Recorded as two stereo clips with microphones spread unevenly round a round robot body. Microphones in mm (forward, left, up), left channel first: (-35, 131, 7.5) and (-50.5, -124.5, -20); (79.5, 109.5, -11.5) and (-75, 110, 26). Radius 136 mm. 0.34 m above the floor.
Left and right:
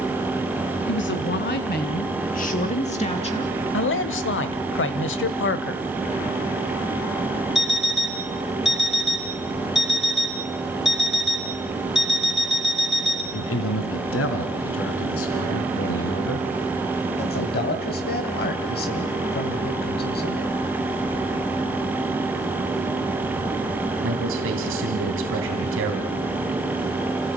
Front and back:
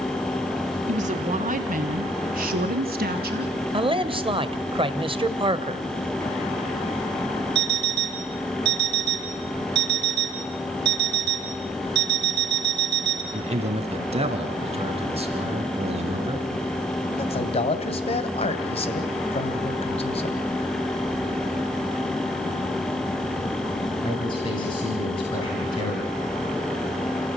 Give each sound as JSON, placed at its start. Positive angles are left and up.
{"t": 0.9, "sound": "a woman speaking", "azimuth_deg": 135, "distance_m": 3.0}
{"t": 3.7, "sound": "a man speaking", "azimuth_deg": 120, "distance_m": 1.7}
{"t": 7.5, "sound": "an alarm clock", "azimuth_deg": 175, "distance_m": 3.0}
{"t": 13.3, "sound": "a man speaking", "azimuth_deg": 125, "distance_m": 3.5}
{"t": 17.2, "sound": "a man speaking", "azimuth_deg": 30, "distance_m": 2.5}
{"t": 24.0, "sound": "a man speaking", "azimuth_deg": -55, "distance_m": 3.0}